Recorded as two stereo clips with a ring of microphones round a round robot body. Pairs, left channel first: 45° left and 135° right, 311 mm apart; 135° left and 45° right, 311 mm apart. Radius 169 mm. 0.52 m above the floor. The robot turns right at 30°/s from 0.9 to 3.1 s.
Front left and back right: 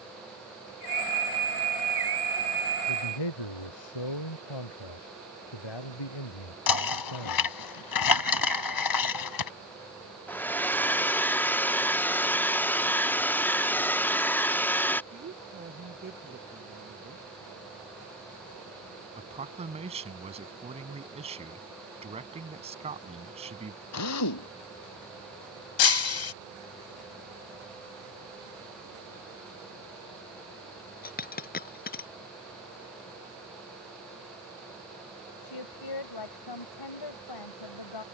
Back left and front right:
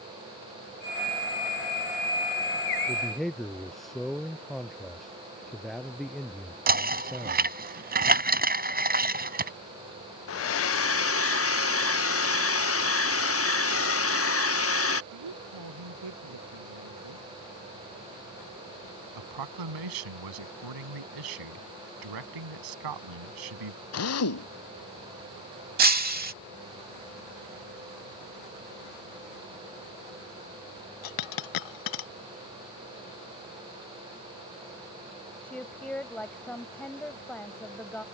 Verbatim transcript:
The behavior was so in contrast to that of the Indian and its family. A proclamation was accordingly issued, directing that Scotland should be She appeared like some tender plant of the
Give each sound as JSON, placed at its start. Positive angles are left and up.
{"t": 2.9, "sound": "a man speaking", "azimuth_deg": 40}
{"t": 6.7, "sound": "knocking", "azimuth_deg": 20}
{"t": 10.3, "sound": "a hair dryer", "azimuth_deg": 125}
{"t": 15.1, "sound": "a woman speaking", "azimuth_deg": -75}
{"t": 19.1, "sound": "a man speaking", "azimuth_deg": -60}
{"t": 23.9, "sound": "a drill", "azimuth_deg": 90}
{"t": 25.8, "sound": "breaking glass", "azimuth_deg": 20}
{"t": 31.0, "sound": "a dropped coin", "azimuth_deg": 110}
{"t": 35.4, "sound": "a woman speaking", "azimuth_deg": 50}